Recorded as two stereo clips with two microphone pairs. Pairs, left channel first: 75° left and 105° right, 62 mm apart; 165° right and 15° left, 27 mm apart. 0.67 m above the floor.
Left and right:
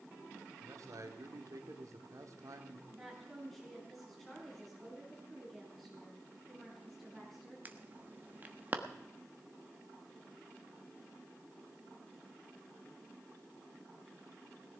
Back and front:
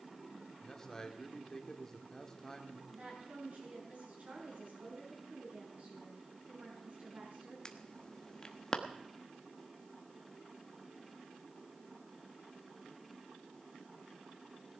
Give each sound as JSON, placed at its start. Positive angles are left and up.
{"t": 0.6, "sound": "a man speaking", "azimuth_deg": -95, "distance_m": 1.6}
{"t": 2.9, "sound": "a woman speaking", "azimuth_deg": -15, "distance_m": 6.0}
{"t": 7.7, "sound": "an alarm", "azimuth_deg": -125, "distance_m": 1.1}